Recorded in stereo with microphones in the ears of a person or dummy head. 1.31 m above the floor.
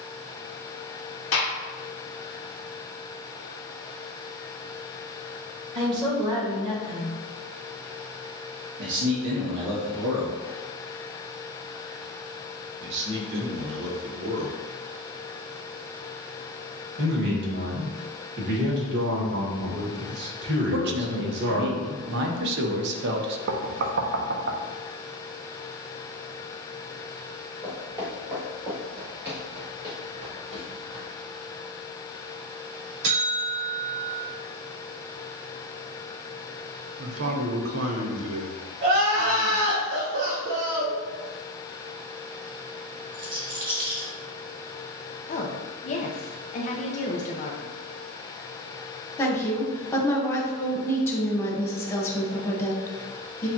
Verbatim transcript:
I'm so glad we met them. I sneaked in when I left the door open. I sneaked in when I left the door open. In the meantime, it began to dawn on Oliver that the superiors Fortunately of the for me, my pursuers felt... I thought we were climbing today. Oh, yes. And how do you do, Mister Barber? Thank you, but my wife will need to remind Missus Ellsworth of her debt.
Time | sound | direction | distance
1.3 | a gunshot | 65° left (ahead or behind) | 1.1 m
5.8 | a woman speaking | 25° right (ahead or behind) | 1.7 m
8.8 | a man speaking | 65° right (ahead or behind) | 1.0 m
12.8 | a man speaking | 65° right (ahead or behind) | 1.1 m
17.0 | a man speaking | 60° right (ahead or behind) | 1.7 m
20.7 | a man speaking | 60° right (ahead or behind) | 0.8 m
23.5 | knocking | 60° right (ahead or behind) | 0.5 m
27.6 | footsteps | 15° right (ahead or behind) | 1.7 m
33.0 | a buzzer | 65° right (ahead or behind) | 1.9 m
37.0 | a man speaking | 80° right | 0.9 m
38.8 | crying | 45° right (ahead or behind) | 1.1 m
43.1 | a rattle | 30° right (ahead or behind) | 1.3 m
45.3 | a woman speaking | 35° left (ahead or behind) | 0.6 m
49.2 | a woman speaking | 10° left (ahead or behind) | 1.1 m